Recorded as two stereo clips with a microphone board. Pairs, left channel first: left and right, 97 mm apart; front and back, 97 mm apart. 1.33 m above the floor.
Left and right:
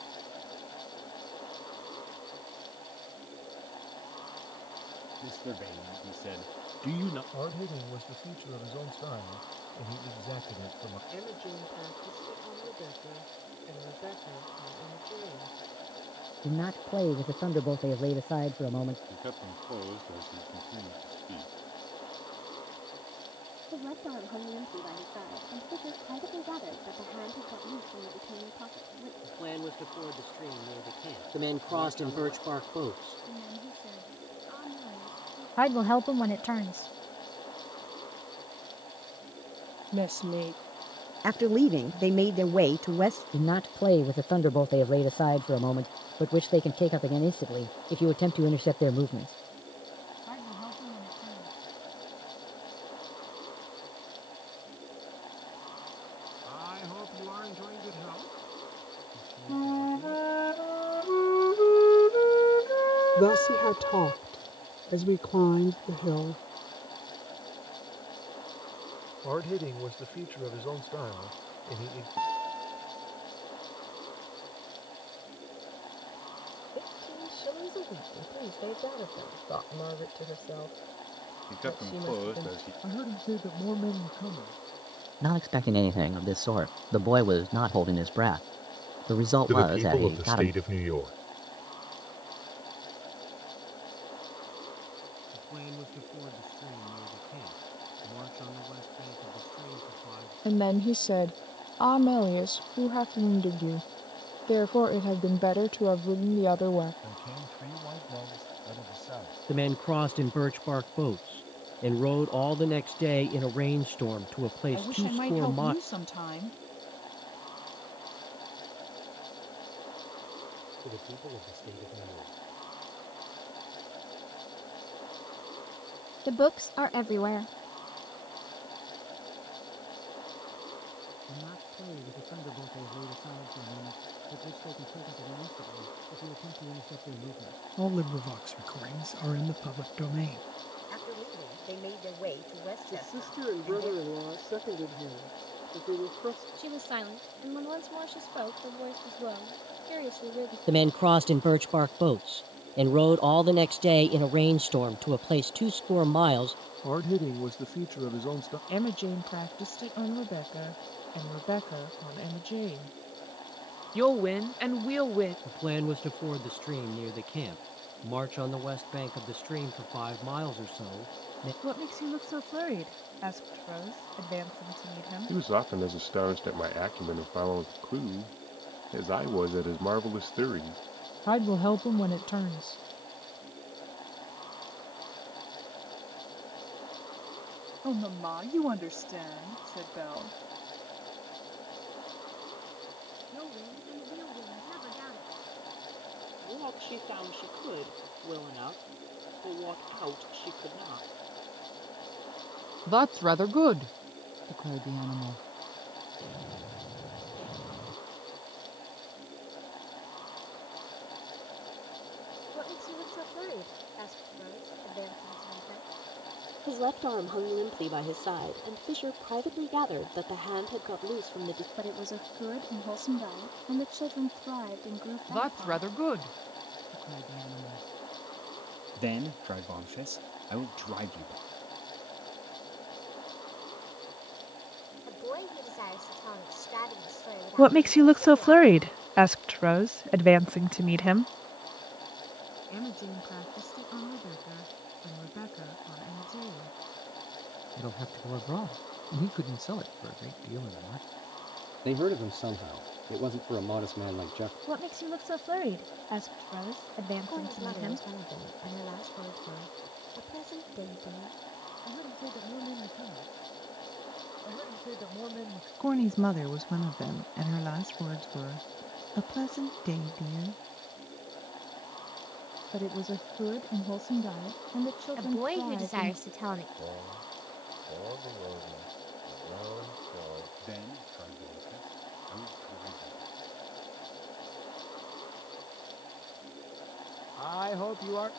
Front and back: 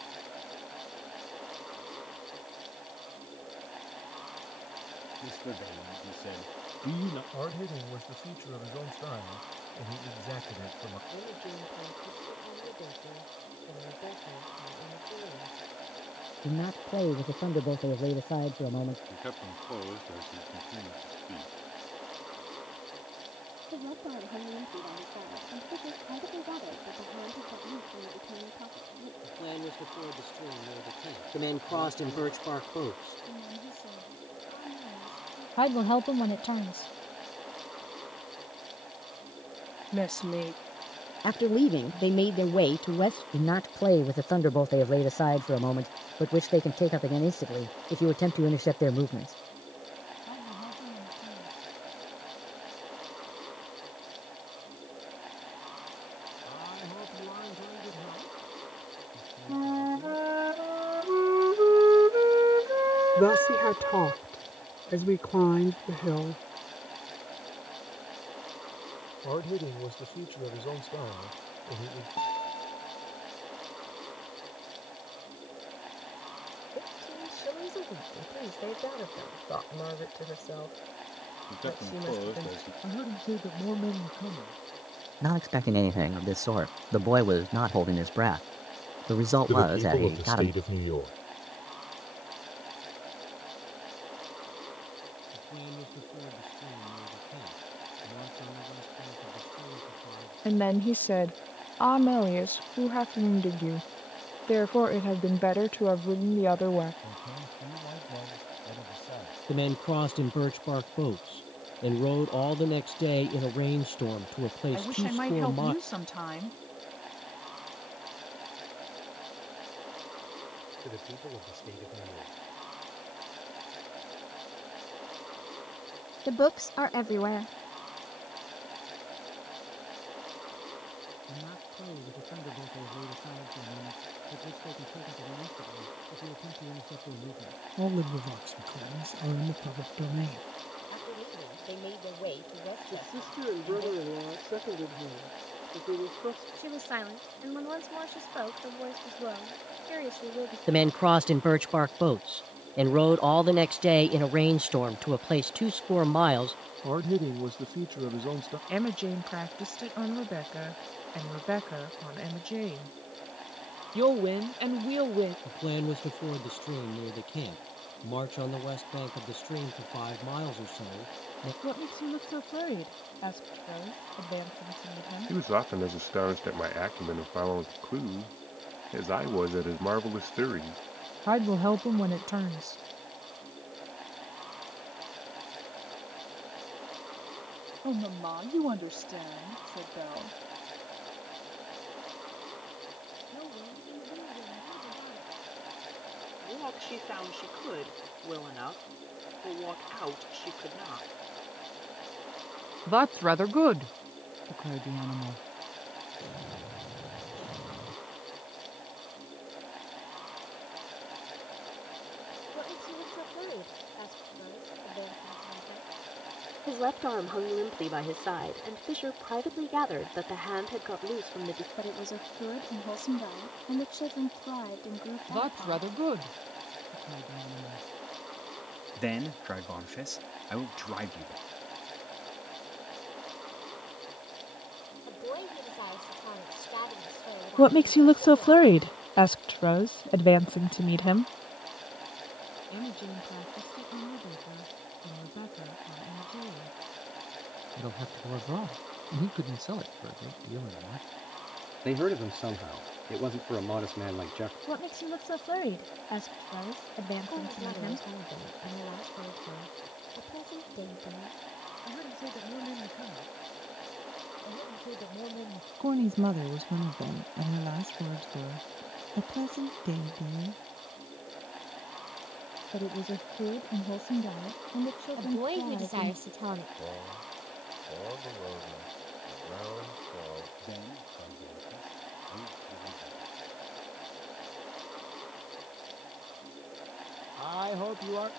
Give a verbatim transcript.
Mister Baines, he said, being a hard-hitting was the feature of his own style, and he exacted it from us. Emma Jane Clark could sit behind the baker, and Rebecca and Emma Jane. Do not play with the thunderbolt they have laid aside for a moment. He kept them closed as he continued to speak. His left arm hung limply by his side, and figures privately gathered that the hand had got loose from the retaining pocket. Which the plan was to ford the stream near the tent. The men crossed in birch bark boats. And then he said, "Ah, no, miss. Hyde will help him when it turns." Messmate. After leaving, they made their way to West. Do not play with the thunderbolt they have laid aside for a moment, but which they can take up again instantly if you attempt to intercept their movements. Hyde will help him when it turns. I hope you are enjoying good health. Thus he had talked as we climbed the hill. Hard-hitting was the feature of his own style, and he... Fifteen shillings a week, and three saved out of them, thought Margaret to herself. He kept them closed been... as he... I heard him say that more men were coming. Not expecting anything of this sort, the boy was not holding his breath. The result to was that he of the got state him... of New York. The plan was to ford the stream near the tent. March on the west bank of the stream for five. And then he said, "Ah, Melius, who hath wounded you? Therefore it had been better to have ridden the other way." There came three white doves out of the south. The men crossed in birch bark boats and rode all the next day in a rainstorm to a place I wish two I might help mi- you sometime. To the people of the state of New York. The books are everywhere. Do not play with the thunderbolt they have laid aside for a moment, but which they can take up again instantly if you attempt to intercept their movements. All LibriVox recordings are in the public domain. After leaving, they made their way to Westchester. His sister and brother-in-law seconded him, but they were pressed. She was silent, and when once more she spoke, her voice was low, curiously low. The men crossed in birch bark boats and rode all the next day in a rainstorm to a place two score miles. Hard-hitting was the feature of his own style. Emma Jane practiced it on Rebecca, and Rebecca on Emma Jane. You'll win, and we'll win. The plan was to ford the stream near the camp, march on the west bank of the stream for five miles or so. What makes you look so flurried? Asked Rose, advancing to meet him. He was often as astonished at my acumen in following a clue as I was at his marvelous theory. Hyde will help him when it turns. Oh, Mamma, you understand, said Belle. You'll win, and we'll win, never doubt it. Walk she found she could, well enough, but walk out she could not. That's rather good, declared the animal. What makes you look so flurried? Asked Rose, advancing to meet him. His left arm hung limply by his side, and Fisher privately gathered that the hand had got loose from the... De- but it was a good and wholesome diet, and the children thrived and grew fat. That's rather good, declared the animal. Then, cried Boniface, I will drive you there. A boy who desires to tell an extravagant story without... What makes you look so flurried? Asked Rose, advancing to meet him. Emma Jane practiced it on Rebecca, and Rebecca on Emma Jane. It'll have to go abroad, and he couldn't sell it for a great deal in the market. They heard of him somehow. It wasn't for a modest man like Geoffrey. What makes you look so flurried? Asked Rose, advancing Colin's to meet him. Was one of them, and her last words were, "A pleasant day, dear." I heard him say that more men were coming. I heard him say that more men were... Corny's mother was one of them, and her last words were, "A pleasant day, dear." But it was a good and wholesome diet, and the children... A boy who desires to tell an... Far, far below them, the brown fog... Then, cried Boniface, I will drive you there. I hope you are...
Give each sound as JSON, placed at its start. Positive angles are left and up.
{"t": 5.2, "sound": "a man speaking", "azimuth_deg": -50}
{"t": 7.3, "sound": "a man speaking", "azimuth_deg": 65}
{"t": 11.1, "sound": "a woman speaking", "azimuth_deg": 0}
{"t": 16.4, "sound": "a man speaking", "azimuth_deg": 20}
{"t": 19.1, "sound": "a man speaking", "azimuth_deg": -80}
{"t": 23.7, "sound": "a woman speaking", "azimuth_deg": -155}
{"t": 29.2, "sound": "a man speaking", "azimuth_deg": 20}
{"t": 31.3, "sound": "a man speaking", "azimuth_deg": -45}
{"t": 33.3, "sound": "a woman speaking", "azimuth_deg": -15}
{"t": 35.6, "sound": "a woman speaking", "azimuth_deg": 20}
{"t": 39.9, "sound": "a woman speaking", "azimuth_deg": -85}
{"t": 41.2, "sound": "a woman speaking", "azimuth_deg": -30}
{"t": 43.3, "sound": "a man speaking", "azimuth_deg": 55}
{"t": 50.3, "sound": "a woman speaking", "azimuth_deg": 20}
{"t": 56.4, "sound": "a man speaking", "azimuth_deg": -15}
{"t": 59.5, "sound": "a flute", "azimuth_deg": 130}
{"t": 63.2, "sound": "a woman speaking", "azimuth_deg": 70}
{"t": 69.2, "sound": "a man speaking", "azimuth_deg": 15}
{"t": 72.2, "sound": "a guitar", "azimuth_deg": -20}
{"t": 76.8, "sound": "a woman speaking", "azimuth_deg": 60}
{"t": 81.5, "sound": "a man speaking", "azimuth_deg": 15}
{"t": 82.8, "sound": "a man speaking", "azimuth_deg": 45}
{"t": 85.2, "sound": "a man speaking", "azimuth_deg": -130}
{"t": 89.5, "sound": "a man speaking", "azimuth_deg": -10}
{"t": 95.3, "sound": "a man speaking", "azimuth_deg": -25}
{"t": 100.5, "sound": "a woman speaking", "azimuth_deg": 70}
{"t": 107.0, "sound": "a man speaking", "azimuth_deg": 0}
{"t": 109.5, "sound": "a man speaking", "azimuth_deg": 15}
{"t": 114.7, "sound": "a woman speaking", "azimuth_deg": 80}
{"t": 120.8, "sound": "a man speaking", "azimuth_deg": -90}
{"t": 126.3, "sound": "a woman speaking", "azimuth_deg": 50}
{"t": 131.3, "sound": "a man speaking", "azimuth_deg": 50}
{"t": 137.8, "sound": "a man speaking", "azimuth_deg": 175}
{"t": 140.9, "sound": "a woman speaking", "azimuth_deg": 30}
{"t": 142.9, "sound": "a woman speaking", "azimuth_deg": -140}
{"t": 146.6, "sound": "a woman speaking", "azimuth_deg": -115}
{"t": 150.7, "sound": "a man speaking", "azimuth_deg": -100}
{"t": 156.8, "sound": "a man speaking", "azimuth_deg": 135}
{"t": 158.7, "sound": "a woman speaking", "azimuth_deg": 100}
{"t": 163.9, "sound": "a woman speaking", "azimuth_deg": 180}
{"t": 165.4, "sound": "a man speaking", "azimuth_deg": -15}
{"t": 171.6, "sound": "a woman speaking", "azimuth_deg": -30}
{"t": 175.3, "sound": "a man speaking", "azimuth_deg": -120}
{"t": 181.3, "sound": "a woman speaking", "azimuth_deg": 125}
{"t": 187.8, "sound": "a woman speaking", "azimuth_deg": -150}
{"t": 193.3, "sound": "a woman speaking", "azimuth_deg": -20}
{"t": 196.4, "sound": "a woman speaking", "azimuth_deg": -90}
{"t": 202.9, "sound": "a woman speaking", "azimuth_deg": -110}
{"t": 206.2, "sound": "an explosion", "azimuth_deg": 15}
{"t": 212.5, "sound": "a woman speaking", "azimuth_deg": 40}
{"t": 216.7, "sound": "a woman speaking", "azimuth_deg": -105}
{"t": 221.8, "sound": "a woman speaking", "azimuth_deg": -45}
{"t": 225.3, "sound": "a woman speaking", "azimuth_deg": 170}
{"t": 229.0, "sound": "a man speaking", "azimuth_deg": -90}
{"t": 235.1, "sound": "a woman speaking", "azimuth_deg": 35}
{"t": 237.6, "sound": "a woman speaking", "azimuth_deg": -10}
{"t": 242.7, "sound": "a woman speaking", "azimuth_deg": 30}
{"t": 247.8, "sound": "a man speaking", "azimuth_deg": 135}
{"t": 251.8, "sound": "a man speaking", "azimuth_deg": -100}
{"t": 254.7, "sound": "a woman speaking", "azimuth_deg": -45}
{"t": 257.3, "sound": "a woman speaking", "azimuth_deg": 40}
{"t": 261.9, "sound": "a man speaking", "azimuth_deg": 60}
{"t": 264.4, "sound": "a man speaking", "azimuth_deg": 10}
{"t": 265.8, "sound": "a woman speaking", "azimuth_deg": 175}
{"t": 272.7, "sound": "a woman speaking", "azimuth_deg": 0}
{"t": 275.2, "sound": "a woman speaking", "azimuth_deg": -170}
{"t": 276.8, "sound": "a man speaking", "azimuth_deg": -90}
{"t": 280.6, "sound": "a man speaking", "azimuth_deg": -15}
{"t": 287.4, "sound": "a man speaking", "azimuth_deg": 145}